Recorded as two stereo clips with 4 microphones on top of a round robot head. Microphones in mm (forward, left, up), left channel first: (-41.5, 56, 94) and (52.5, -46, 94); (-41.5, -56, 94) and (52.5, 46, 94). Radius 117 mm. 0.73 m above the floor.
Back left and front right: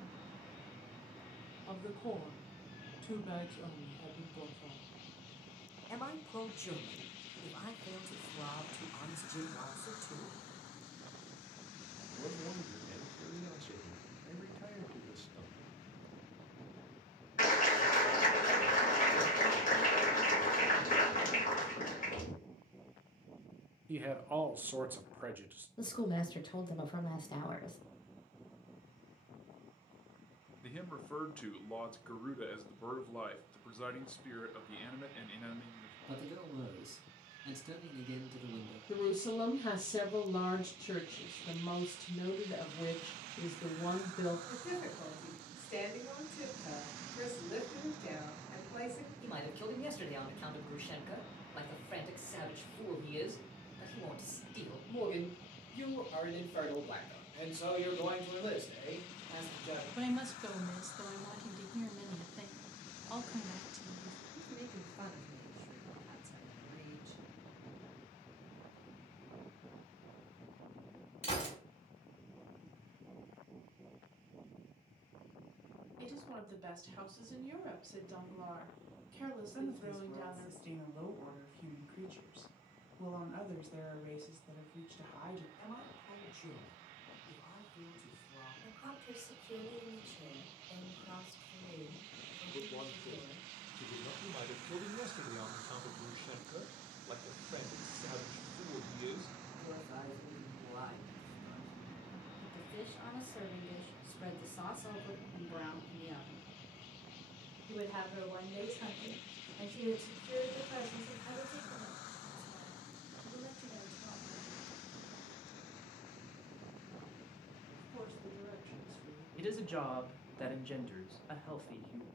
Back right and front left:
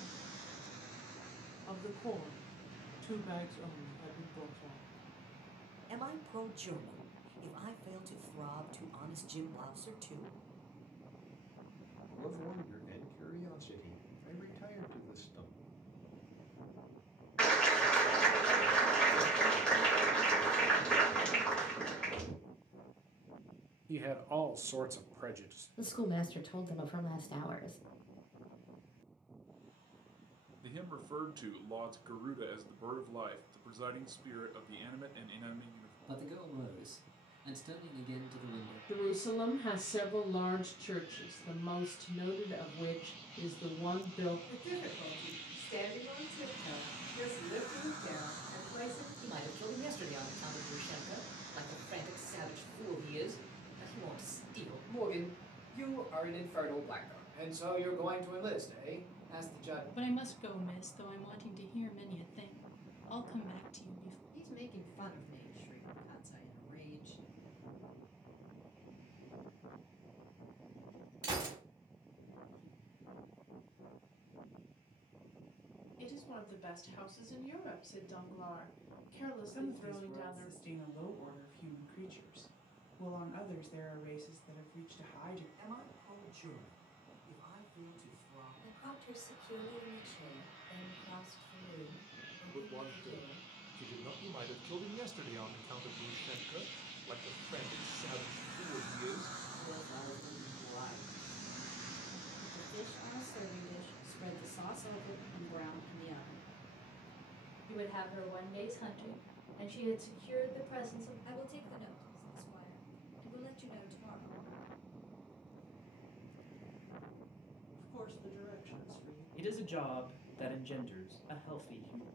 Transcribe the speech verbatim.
Of the corn, two bags only have been brought home. Am I pro-German if I fail to throb to honest Jim Walser too? Was wonder and curiosity, I retired to this stuff. He had all sorts of prejudice. The schoolmaster told them of her last hours. The hymn referred to lauds Garuda as the bird of life, the presiding spirit of the animate and inanimate. But the girl rose, and standing again to the window. Jerusalem has several large churches, the most noted of which is the one built with difficulty, standing on tiptoe, just lifting it down and placing it. He might have killed him yesterday on account of Grushenka, like the frantic savage fool he is. But he won't steal. Morgan, you are an infertile blackguard, and so you're going to enlist, eh? Asked the judge. But I must go, miss, though I want him to hear many a thing. I'll come back to you. He's making fun of me, shrieked outside in rage. It is one of the best houses in Europe, said Danglars, carelessly throwing down their... sustain a low order of human creatures, while on others there are races that have reached a high degree. Am I pro-German? If I feel to throb... I propped her securely in the chair, and crossed the room. But one thing, you did not, you might have killed him yesterday on account of Grushenka, like the frantic savage fool he is. Yes, I was eating blind. Put the fish on a serving dish, spread the sauce over, and brown in the oven. He would have her one day's hunting, and she would secure the presence of other people. We'll let you know tomorrow. Of course, the directions. It is a job that engenders a healthy human.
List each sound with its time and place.
1.7 s a woman speaking: 175° left, 0.9 m
5.9 s a man speaking: 70° left, 0.6 m
12.1 s a man speaking: 135° right, 0.7 m
17.4 s a clap: 145° left, 1.2 m
23.9 s a man speaking: 10° left, 0.5 m
25.8 s a woman speaking: straight behind, 0.7 m
30.6 s a man speaking: 60° left, 0.5 m
36.1 s a man speaking: 10° left, 1.1 m
38.9 s a woman speaking: straight behind, 0.8 m
44.5 s a woman speaking: 150° right, 2 m
49.2 s a man speaking: 55° left, 1.6 m
54.9 s a man speaking: 160° left, 1.3 m
57.3 s a man speaking: 100° left, 1.6 m
60.0 s a woman speaking: 135° right, 0.6 m
64.3 s a woman speaking: 110° right, 1.0 m
71.2 s a gunshot: 105° left, 1.9 m
76.0 s a woman speaking: 110° right, 1.6 m
79.5 s a woman speaking: 120° right, 1.8 m
85.6 s a man speaking: 90° left, 1.8 m
88.6 s a woman speaking: 120° right, 2 m
92.5 s a man speaking: 110° left, 0.7 m
94.2 s a man speaking: 5° right, 0.7 m
99.6 s a man speaking: 110° right, 2 m
102.4 s a woman speaking: 150° right, 1.0 m
107.7 s a woman speaking: 110° right, 1.8 m
111.2 s a woman speaking: 100° right, 2 m
117.7 s a woman speaking: 95° right, 1.5 m
119.3 s a woman speaking: 145° right, 0.8 m